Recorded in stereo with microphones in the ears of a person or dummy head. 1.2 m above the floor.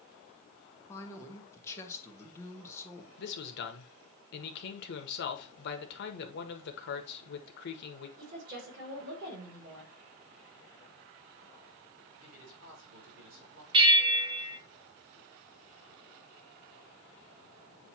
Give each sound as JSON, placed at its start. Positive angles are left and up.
{"t": 0.9, "sound": "a man speaking", "side_deg": 20, "distance_m": 1.4}
{"t": 3.2, "sound": "a man speaking", "side_deg": 65, "distance_m": 1.4}
{"t": 8.2, "sound": "a woman speaking", "side_deg": -60, "distance_m": 3.0}
{"t": 12.2, "sound": "a man speaking", "side_deg": -75, "distance_m": 4.5}
{"t": 13.7, "sound": "a bell", "side_deg": -25, "distance_m": 1.1}